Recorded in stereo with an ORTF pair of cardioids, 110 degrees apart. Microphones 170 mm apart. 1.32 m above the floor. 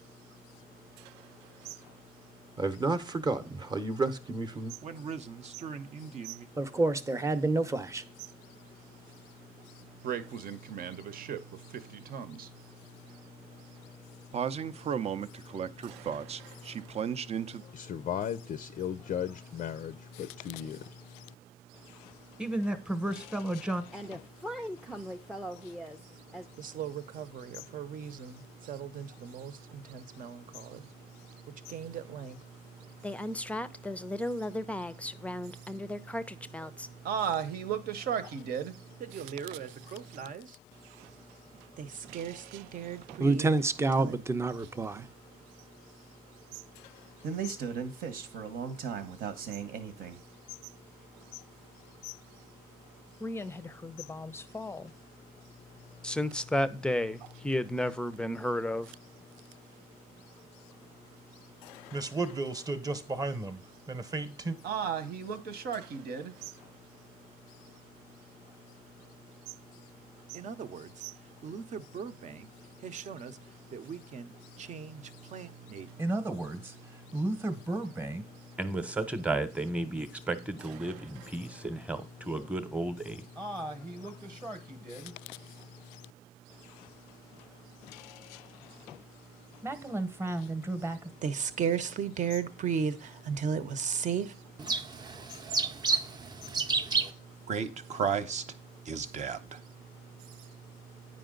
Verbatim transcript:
I have not forgotten how you rescued me from... When risen, stir an Indian... But of course, there had been no flash. Drake was in command of a ship of fifty tons. Pausing for a moment to collect her thoughts, she plunged into... He survived this ill-judged marriage for two years. Even that perverse fellow John... And a fine comely fellow he is. As the slow recovery of her reason settled into the most intense melancholy, which gained at length. They unstrapped those little leather bags round under their cartridge belts. Ah, he looked a shark, he did. Did your mirror as the crow flies? They scarcely dared breathe. The lieutenant scowled but did not reply. Then they stood and fished for a long time without saying anything. Rian had heard the bombs fall. Since that day, he had never been heard of. Miss Woodville stood just behind them, and a faint tint... Ah, he looked a shark, he did. In other words, Luther Burbank has shown us that we can change plant nature. In other words, Luther Burbank... And with such a diet, they may be expected to live in peace and health to a good old age. Ah, he looked a shark, he did. Macklin frowned and drew back. They scarcely dared breathe until it was safe. Great Christ is dead.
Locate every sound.
2.6 s a man speaking: 25° right, 0.9 m
4.8 s a man speaking: 40° right, 0.7 m
6.6 s a man speaking: 15° right, 0.8 m
10.0 s a man speaking: 55° right, 0.9 m
14.3 s a man speaking: 35° right, 0.6 m
17.7 s a man speaking: 50° left, 0.5 m
22.4 s a woman speaking: 5° right, 1.1 m
23.9 s a woman speaking: straight ahead, 0.5 m
26.6 s a woman speaking: 55° right, 0.9 m
33.0 s a woman speaking: 10° left, 0.6 m
37.0 s a man speaking: 65° right, 1.0 m
39.0 s a man speaking: 50° right, 0.9 m
41.8 s a woman speaking: 50° right, 0.9 m
43.2 s a man speaking: 15° right, 0.6 m
47.2 s a man speaking: 65° right, 1.1 m
53.2 s a woman speaking: 15° left, 0.6 m
56.0 s a man speaking: 5° left, 0.5 m
61.9 s a man speaking: 20° right, 1.1 m
64.6 s a man speaking: 70° right, 1.2 m
70.3 s a man speaking: 45° right, 0.8 m
76.0 s a man speaking: 10° right, 1.1 m
78.6 s a man speaking: 5° right, 1.0 m
83.3 s a man speaking: 20° right, 1.1 m
89.6 s a woman speaking: 15° right, 1.1 m
91.2 s a woman speaking: 45° right, 0.9 m
94.6 s a bird: 25° right, 0.7 m
97.5 s a man speaking: 40° right, 1.0 m